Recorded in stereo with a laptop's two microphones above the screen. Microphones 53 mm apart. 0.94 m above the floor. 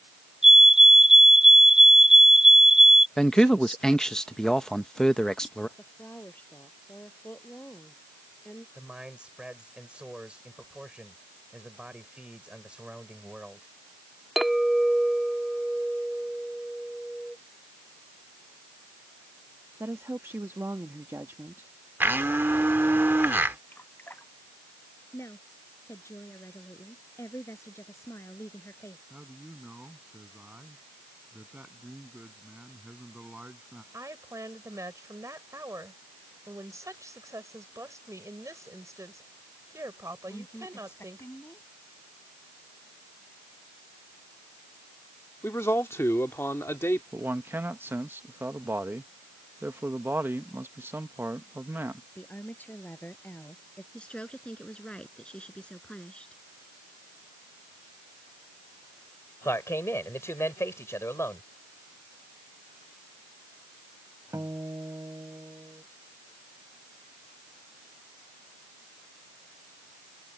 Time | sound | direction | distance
0.4 | a fire alarm | 10° right (ahead or behind) | ?
3.2 | a man speaking | 10° left (ahead or behind) | ?
5.8 | a woman speaking | 30° left (ahead or behind) | ?
8.8 | a man speaking | 20° right (ahead or behind) | ?
14.4 | a clink | centre (ahead or behind) | ?
19.8 | a woman speaking | 65° right (ahead or behind) | ?
22.0 | a blender | 45° right (ahead or behind) | ?
23.7 | dripping | 40° left (ahead or behind) | ?
25.1 | a woman speaking | 60° left (ahead or behind) | ?
29.1 | a man speaking | 25° right (ahead or behind) | ?
33.9 | a woman speaking | 80° right | ?
40.3 | a woman speaking | 50° left (ahead or behind) | ?
45.4 | a man speaking | 55° left (ahead or behind) | ?
47.1 | a man speaking | 45° right (ahead or behind) | ?
52.1 | a woman speaking | 35° left (ahead or behind) | ?
53.9 | a woman speaking | 20° left (ahead or behind) | ?
59.5 | a man speaking | 60° left (ahead or behind) | ?
64.3 | a guitar | 80° right | ?